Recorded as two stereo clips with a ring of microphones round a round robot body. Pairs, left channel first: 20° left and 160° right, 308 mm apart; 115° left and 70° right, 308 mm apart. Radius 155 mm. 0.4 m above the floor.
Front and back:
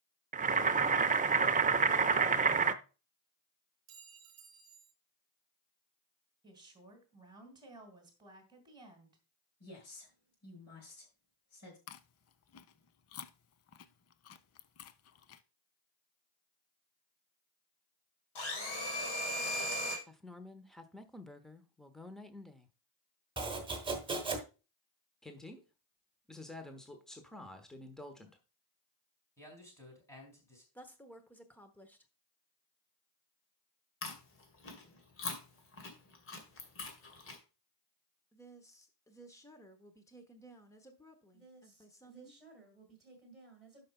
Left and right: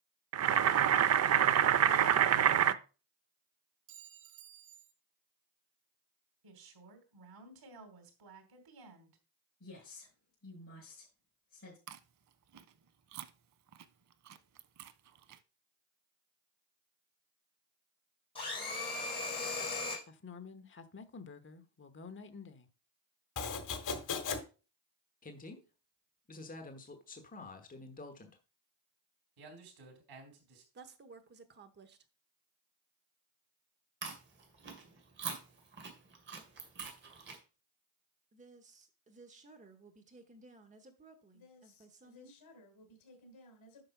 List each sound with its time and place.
0.3 s boiling: 95° right, 0.6 m
3.9 s a clink: 115° right, 1.6 m
6.4 s a woman speaking: 80° right, 3 m
9.6 s a woman speaking: 60° left, 5.5 m
11.9 s chewing: 25° right, 0.6 m
18.4 s a blender: 40° left, 5 m
20.1 s a woman speaking: 110° left, 0.9 m
23.4 s chopping: 130° left, 1.3 m
25.2 s a woman speaking: 110° left, 1.0 m
29.4 s a man speaking: 60° right, 3.5 m
30.8 s a woman speaking: 60° right, 1.0 m
34.0 s chewing: 20° right, 2.5 m
38.3 s a woman speaking: 45° right, 1.3 m
41.3 s a woman speaking: 115° left, 2.5 m